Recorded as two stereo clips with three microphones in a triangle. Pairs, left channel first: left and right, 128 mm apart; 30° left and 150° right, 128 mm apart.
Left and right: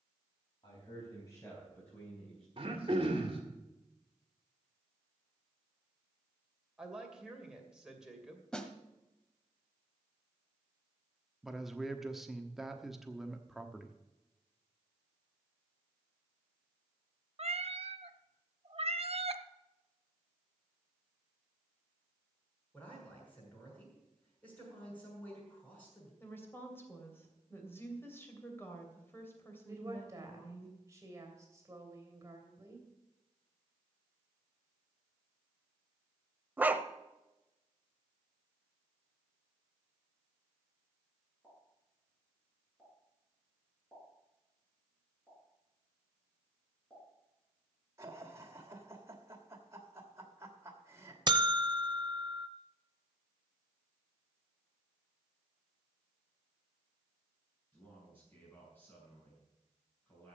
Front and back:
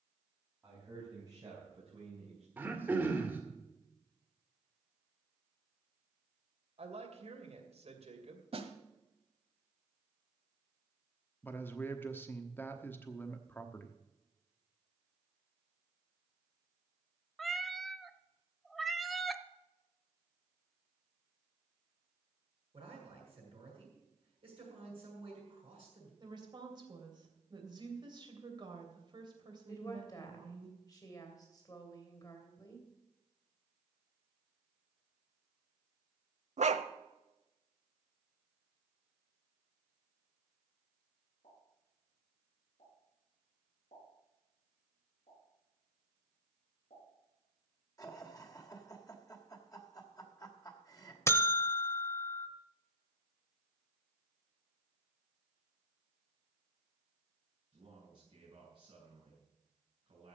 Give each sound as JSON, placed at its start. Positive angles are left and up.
{"t": 0.6, "sound": "a man speaking", "azimuth_deg": 140, "distance_m": 4.5}
{"t": 2.6, "sound": "throat clearing", "azimuth_deg": -80, "distance_m": 1.8}
{"t": 6.8, "sound": "a woman speaking", "azimuth_deg": -175, "distance_m": 2.5}
{"t": 8.5, "sound": "a snare drum", "azimuth_deg": 175, "distance_m": 1.1}
{"t": 11.4, "sound": "a man speaking", "azimuth_deg": -10, "distance_m": 1.0}
{"t": 17.4, "sound": "a cat meowing", "azimuth_deg": -60, "distance_m": 0.6}
{"t": 22.7, "sound": "a man speaking", "azimuth_deg": 170, "distance_m": 6.5}
{"t": 26.2, "sound": "a woman speaking", "azimuth_deg": 160, "distance_m": 3.0}
{"t": 29.7, "sound": "a woman speaking", "azimuth_deg": -25, "distance_m": 3.0}
{"t": 36.6, "sound": "a dog barking", "azimuth_deg": -165, "distance_m": 0.7}
{"t": 41.4, "sound": "a pop", "azimuth_deg": 5, "distance_m": 5.0}
{"t": 48.0, "sound": "laughter", "azimuth_deg": -25, "distance_m": 2.5}
{"t": 51.3, "sound": "a buzzer", "azimuth_deg": -40, "distance_m": 0.7}
{"t": 57.7, "sound": "a man speaking", "azimuth_deg": 165, "distance_m": 5.5}